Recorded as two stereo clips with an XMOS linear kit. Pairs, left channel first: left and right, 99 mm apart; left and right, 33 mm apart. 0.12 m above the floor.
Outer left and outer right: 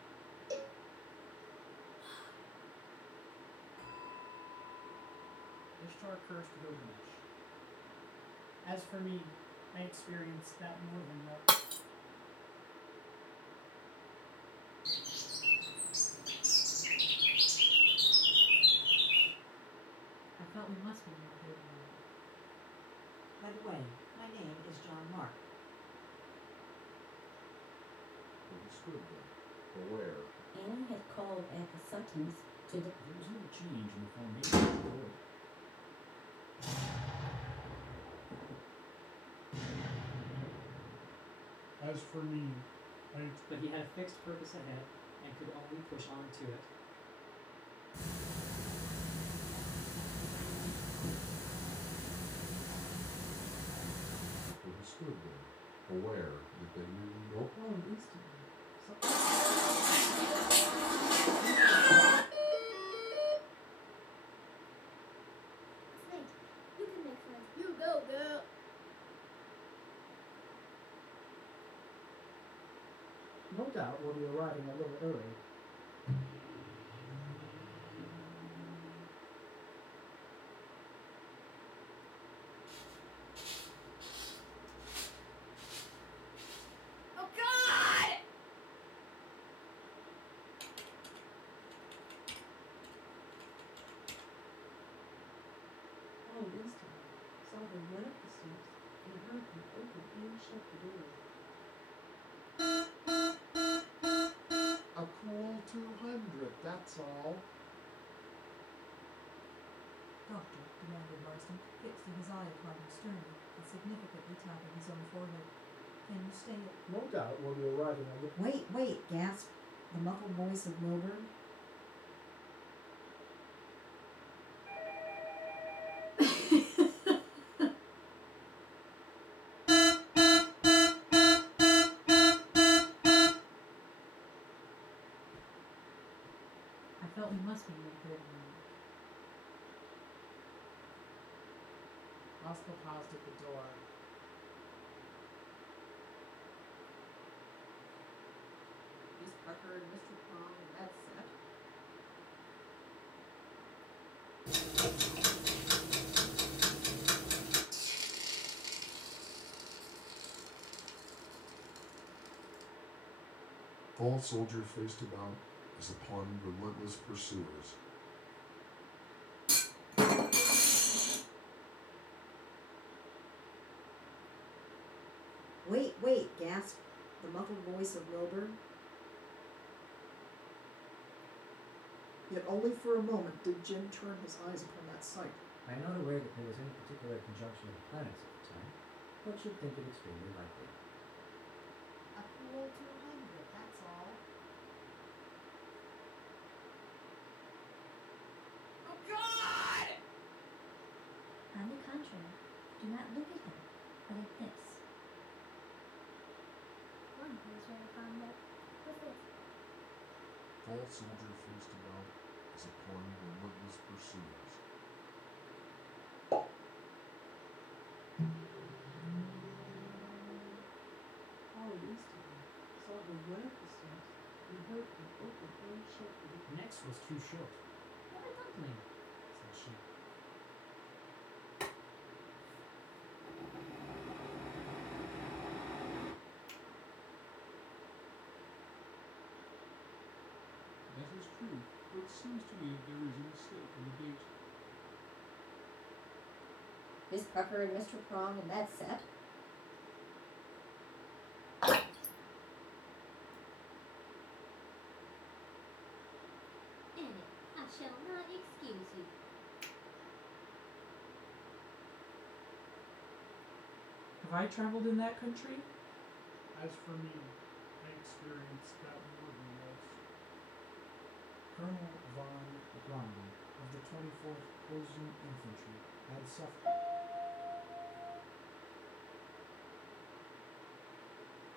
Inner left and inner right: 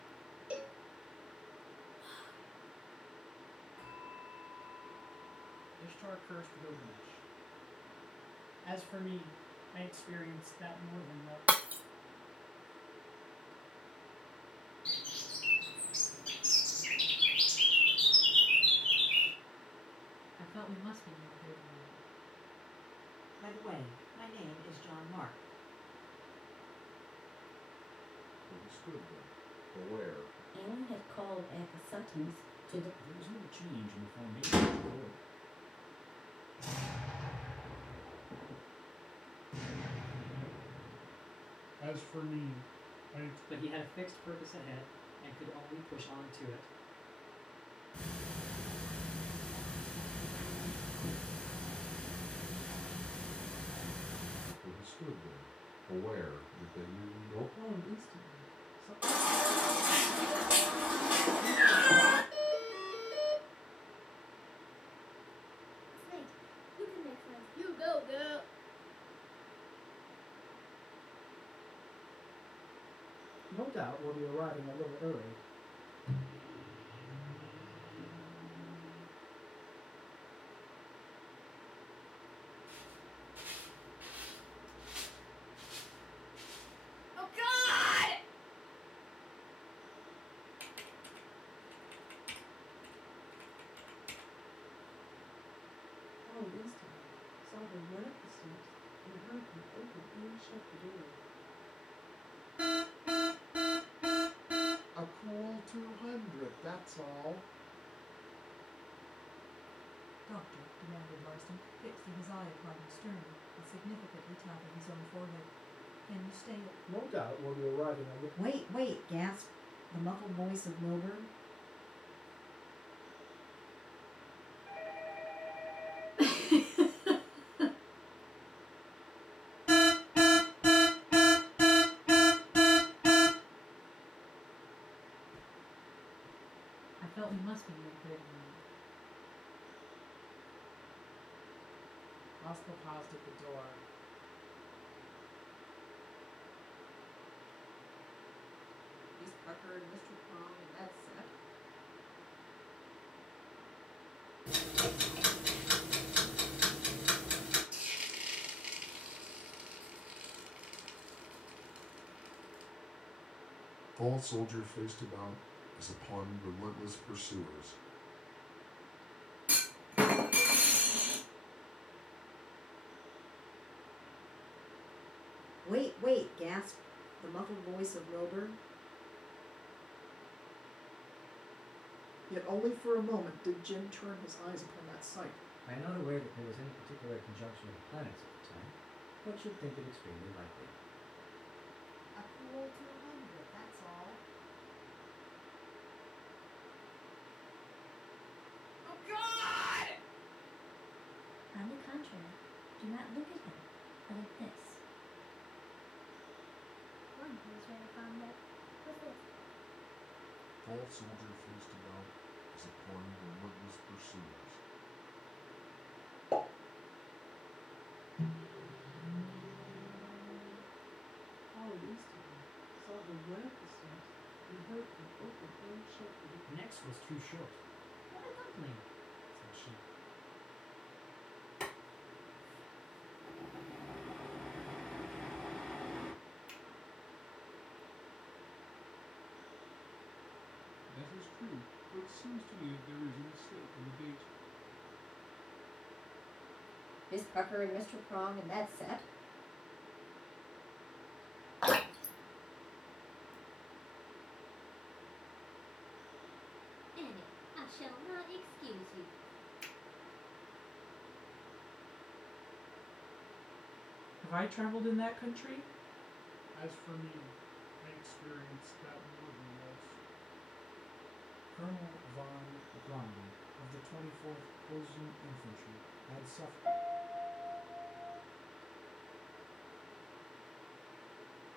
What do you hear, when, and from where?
0.5 s a cowbell: 40° right (ahead or behind), 0.7 m
2.0 s whispering: 5° left (ahead or behind), 1.7 m
3.8 s a bell: 55° right (ahead or behind), 2.5 m
5.8 s a man speaking: 20° left (ahead or behind), 1.1 m
8.6 s a man speaking: 20° right (ahead or behind), 1.7 m
11.5 s breaking glass: 55° right (ahead or behind), 0.7 m
14.8 s a bird: 30° left (ahead or behind), 1.9 m
20.4 s a woman speaking: 20° left (ahead or behind), 1.4 m
23.4 s a man speaking: 40° left (ahead or behind), 2 m
28.5 s a man speaking: 35° right (ahead or behind), 2.5 m
30.5 s a woman speaking: 20° left (ahead or behind), 2.5 m
33.0 s a man speaking: 20° right (ahead or behind), 1.7 m
34.4 s a door slam: 30° right (ahead or behind), 1.3 m
36.6 s an explosion: 15° left (ahead or behind), 3 m
41.8 s a man speaking: 45° right (ahead or behind), 3 m
43.5 s a man speaking: 40° left (ahead or behind), 2 m
47.9 s ticking: 25° left (ahead or behind), 0.9 m
54.6 s a man speaking: 45° right (ahead or behind), 2 m
57.5 s a woman speaking: 5° left (ahead or behind), 2 m
59.0 s a baby crying: 55° right (ahead or behind), 2 m
62.3 s a doorbell: 5° right (ahead or behind), 2 m
65.9 s a woman speaking: centre (ahead or behind), 1.7 m
67.6 s a child speaking: 25° right (ahead or behind), 0.7 m
73.5 s a man speaking: 10° left (ahead or behind), 2.0 m
76.1 s a microwave: 15° left (ahead or behind), 2.5 m
82.7 s footsteps: 80° right, 1.4 m; by 87.1 s 20° left (ahead or behind), 2 m
87.2 s a shout: 15° right (ahead or behind), 1.4 m
90.6 s typing on a keyboard: 70° right (ahead or behind), 0.8 m
96.2 s a woman speaking: 10° left (ahead or behind), 2 m
102.6 s an alarm: 45° right (ahead or behind), 1.1 m
105.0 s a woman speaking: centre (ahead or behind), 1.1 m
110.3 s a woman speaking: 25° left (ahead or behind), 1.1 m
116.9 s a man speaking: 10° left (ahead or behind), 2 m
118.4 s a woman speaking: 30° right (ahead or behind), 1.5 m
124.7 s a doorbell: 10° left (ahead or behind), 2 m
126.2 s a giggle: 25° right (ahead or behind), 1.5 m
129.7 s an alarm: 30° left (ahead or behind), 2.5 m
135.3 s a whoosh: 10° left (ahead or behind), 1.5 m
137.0 s a woman speaking: 25° left (ahead or behind), 1.2 m
142.4 s a woman speaking: 5° left (ahead or behind), 1.3 m
149.2 s a woman speaking: 15° right (ahead or behind), 1.1 m
154.5 s ticking: 45° right (ahead or behind), 2.5 m
157.7 s frying: 40° right (ahead or behind), 0.7 m
164.0 s a man speaking: 15° left (ahead or behind), 2.5 m
169.5 s a clunk: 60° right (ahead or behind), 0.9 m
175.7 s a woman speaking: 30° right (ahead or behind), 1.4 m
182.3 s a woman speaking: 30° right (ahead or behind), 1.3 m
185.7 s a man speaking: 20° right (ahead or behind), 1.8 m
192.2 s a woman speaking: 15° left (ahead or behind), 3 m
198.8 s a shout: 25° right (ahead or behind), 1.8 m
201.5 s a woman speaking: 10° right (ahead or behind), 1.9 m
207.2 s a woman speaking: 15° left (ahead or behind), 1.6 m
210.6 s a man speaking: 15° left (ahead or behind), 1.5 m
216.3 s a pop: 35° right (ahead or behind), 1.7 m
218.2 s a microwave: 25° left (ahead or behind), 0.9 m
221.5 s a woman speaking: 35° right (ahead or behind), 2.5 m
226.5 s a man speaking: 35° left (ahead or behind), 2.5 m
231.6 s boiling: 10° left (ahead or behind), 2.5 m
236.5 s a finger snap: 40° right (ahead or behind), 3 m
240.9 s a man speaking: 45° right (ahead or behind), 3 m
247.1 s a woman speaking: 30° left (ahead or behind), 2.5 m
251.6 s dripping: 5° left (ahead or behind), 1.3 m
256.9 s a woman speaking: 30° left (ahead or behind), 2 m
259.6 s a finger snap: 10° left (ahead or behind), 2 m
264.2 s a woman speaking: 25° left (ahead or behind), 1.2 m
266.5 s a man speaking: 15° left (ahead or behind), 1.4 m
271.5 s a man speaking: 15° right (ahead or behind), 1.4 m
276.6 s a piano: 50° right (ahead or behind), 0.9 m